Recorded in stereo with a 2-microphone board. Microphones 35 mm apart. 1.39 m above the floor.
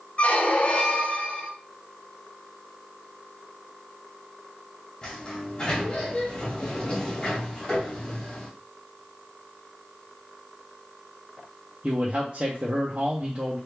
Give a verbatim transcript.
He would help take the herd home. He told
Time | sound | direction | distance
0.2 | a squeak | 35° left (ahead or behind) | 0.6 m
5.0 | a sliding door | 25° left (ahead or behind) | 1.7 m
11.8 | a man speaking | 45° right (ahead or behind) | 0.8 m